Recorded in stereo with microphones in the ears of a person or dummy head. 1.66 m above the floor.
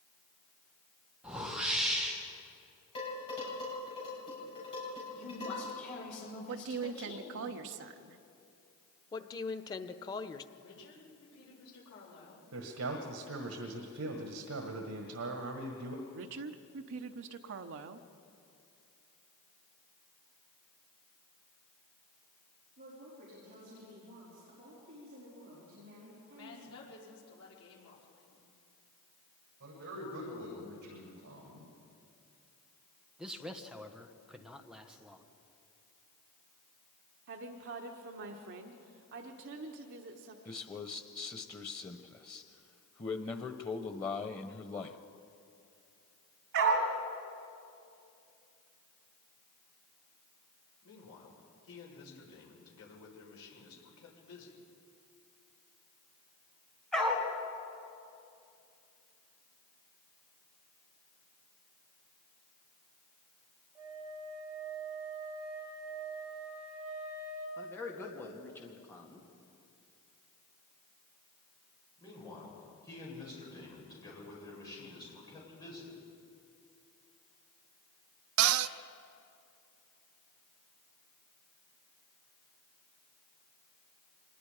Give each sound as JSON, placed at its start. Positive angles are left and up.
{"t": 1.2, "sound": "a whoosh", "side_deg": -5, "distance_m": 2.5}
{"t": 3.0, "sound": "dishes clattering", "side_deg": 30, "distance_m": 7.0}
{"t": 5.2, "sound": "a man speaking", "side_deg": 60, "distance_m": 7.0}
{"t": 6.5, "sound": "a woman speaking", "side_deg": -50, "distance_m": 0.9}
{"t": 9.1, "sound": "a woman speaking", "side_deg": 20, "distance_m": 0.9}
{"t": 10.5, "sound": "a woman speaking", "side_deg": 85, "distance_m": 8.0}
{"t": 12.5, "sound": "a man speaking", "side_deg": -85, "distance_m": 1.5}
{"t": 16.1, "sound": "a woman speaking", "side_deg": -60, "distance_m": 0.8}
{"t": 22.8, "sound": "a woman speaking", "side_deg": -40, "distance_m": 4.5}
{"t": 26.3, "sound": "a woman speaking", "side_deg": 90, "distance_m": 5.0}
{"t": 29.6, "sound": "a man speaking", "side_deg": -60, "distance_m": 7.5}
{"t": 33.2, "sound": "a man speaking", "side_deg": 0, "distance_m": 1.3}
{"t": 37.3, "sound": "a woman speaking", "side_deg": -50, "distance_m": 1.0}
{"t": 40.5, "sound": "a man speaking", "side_deg": 25, "distance_m": 1.0}
{"t": 46.5, "sound": "a dog barking", "side_deg": -60, "distance_m": 2.5}
{"t": 50.8, "sound": "a man speaking", "side_deg": 80, "distance_m": 5.5}
{"t": 56.9, "sound": "a dog barking", "side_deg": 0, "distance_m": 2.5}
{"t": 63.8, "sound": "a flute", "side_deg": -5, "distance_m": 1.6}
{"t": 67.6, "sound": "a man speaking", "side_deg": 15, "distance_m": 1.9}
{"t": 72.0, "sound": "a man speaking", "side_deg": 20, "distance_m": 7.0}
{"t": 78.4, "sound": "a cupboard door", "side_deg": -85, "distance_m": 0.6}